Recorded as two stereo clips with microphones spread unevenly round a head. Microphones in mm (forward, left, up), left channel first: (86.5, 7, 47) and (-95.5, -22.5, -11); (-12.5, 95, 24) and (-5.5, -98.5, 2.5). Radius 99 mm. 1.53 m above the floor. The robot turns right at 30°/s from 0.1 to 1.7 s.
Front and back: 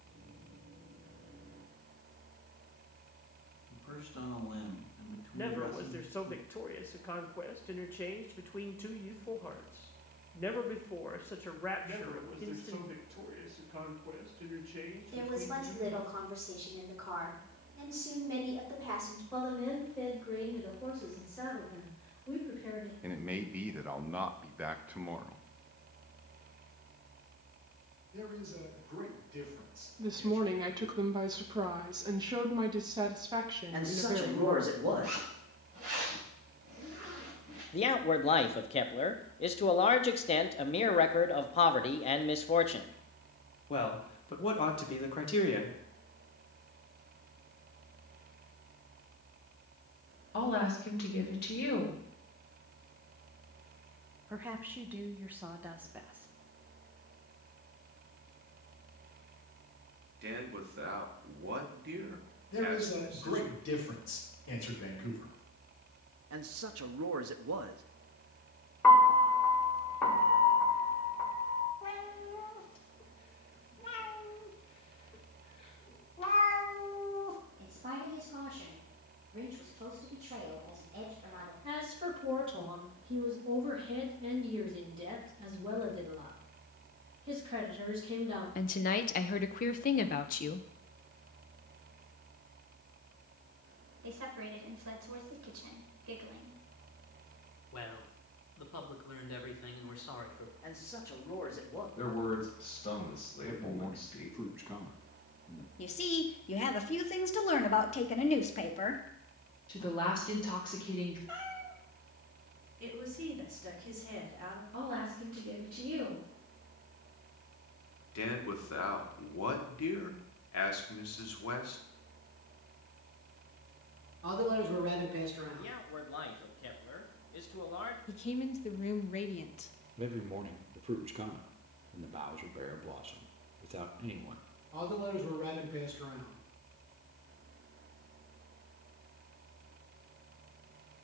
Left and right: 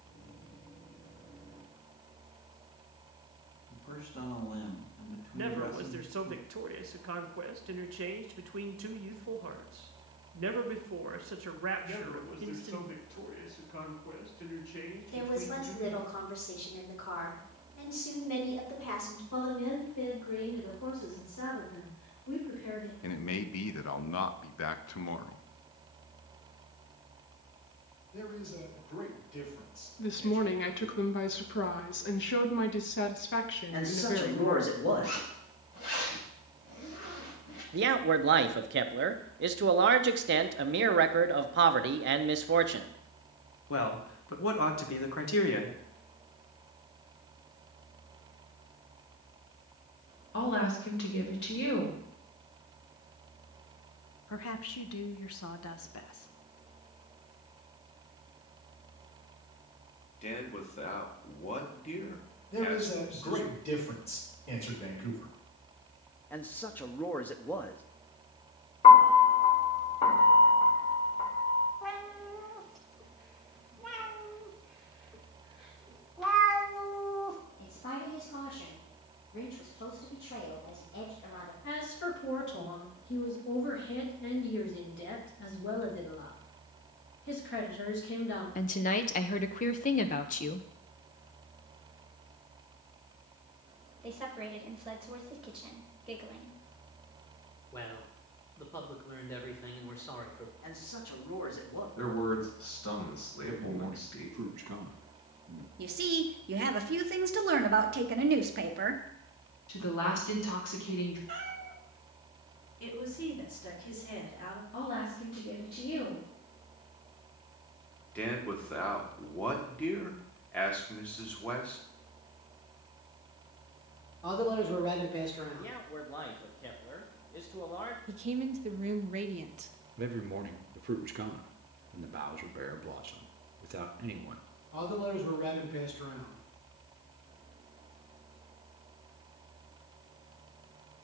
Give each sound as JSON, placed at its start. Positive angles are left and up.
{"t": 3.7, "sound": "a man speaking", "azimuth_deg": 35, "distance_m": 1.7}
{"t": 5.3, "sound": "a man speaking", "azimuth_deg": -65, "distance_m": 1.1}
{"t": 11.8, "sound": "a man speaking", "azimuth_deg": 130, "distance_m": 3.5}
{"t": 15.1, "sound": "a woman speaking", "azimuth_deg": 110, "distance_m": 3.0}
{"t": 19.3, "sound": "a woman speaking", "azimuth_deg": 95, "distance_m": 2.5}
{"t": 23.0, "sound": "a man speaking", "azimuth_deg": 105, "distance_m": 0.6}
{"t": 28.1, "sound": "a man speaking", "azimuth_deg": 145, "distance_m": 5.0}
{"t": 30.0, "sound": "a woman speaking", "azimuth_deg": 125, "distance_m": 0.9}
{"t": 33.7, "sound": "a man speaking", "azimuth_deg": 125, "distance_m": 3.0}
{"t": 35.0, "sound": "a zipper", "azimuth_deg": 130, "distance_m": 3.0}
{"t": 37.7, "sound": "a man speaking", "azimuth_deg": -50, "distance_m": 0.6}
{"t": 43.7, "sound": "a man speaking", "azimuth_deg": 70, "distance_m": 1.3}
{"t": 50.3, "sound": "a woman speaking", "azimuth_deg": 50, "distance_m": 2.0}
{"t": 54.3, "sound": "a woman speaking", "azimuth_deg": 105, "distance_m": 0.8}
{"t": 60.2, "sound": "a man speaking", "azimuth_deg": 150, "distance_m": 1.3}
{"t": 62.5, "sound": "a man speaking", "azimuth_deg": 30, "distance_m": 2.5}
{"t": 66.3, "sound": "a man speaking", "azimuth_deg": 170, "distance_m": 0.6}
{"t": 68.8, "sound": "a piano", "azimuth_deg": 60, "distance_m": 1.3}
{"t": 71.8, "sound": "a cat meowing", "azimuth_deg": 10, "distance_m": 1.4}
{"t": 77.6, "sound": "a woman speaking", "azimuth_deg": 130, "distance_m": 2.0}
{"t": 81.6, "sound": "a woman speaking", "azimuth_deg": 125, "distance_m": 3.0}
{"t": 88.5, "sound": "a woman speaking", "azimuth_deg": 45, "distance_m": 0.6}
{"t": 94.0, "sound": "a woman speaking", "azimuth_deg": 180, "distance_m": 1.3}
{"t": 97.7, "sound": "a man speaking", "azimuth_deg": 15, "distance_m": 1.6}
{"t": 100.6, "sound": "a man speaking", "azimuth_deg": 85, "distance_m": 1.9}
{"t": 102.0, "sound": "a man speaking", "azimuth_deg": 70, "distance_m": 2.5}
{"t": 103.4, "sound": "a man speaking", "azimuth_deg": -75, "distance_m": 1.2}
{"t": 105.8, "sound": "a woman speaking", "azimuth_deg": -45, "distance_m": 0.9}
{"t": 109.7, "sound": "a woman speaking", "azimuth_deg": 80, "distance_m": 2.0}
{"t": 111.3, "sound": "a cat meowing", "azimuth_deg": -80, "distance_m": 1.4}
{"t": 112.8, "sound": "a woman speaking", "azimuth_deg": 140, "distance_m": 3.5}
{"t": 114.7, "sound": "a woman speaking", "azimuth_deg": 140, "distance_m": 3.0}
{"t": 118.2, "sound": "a man speaking", "azimuth_deg": 10, "distance_m": 1.3}
{"t": 124.2, "sound": "a man speaking", "azimuth_deg": 160, "distance_m": 1.5}
{"t": 125.5, "sound": "a man speaking", "azimuth_deg": 15, "distance_m": 1.1}
{"t": 128.1, "sound": "a woman speaking", "azimuth_deg": -30, "distance_m": 0.6}
{"t": 130.0, "sound": "a man speaking", "azimuth_deg": -125, "distance_m": 0.7}
{"t": 134.7, "sound": "a man speaking", "azimuth_deg": 110, "distance_m": 1.9}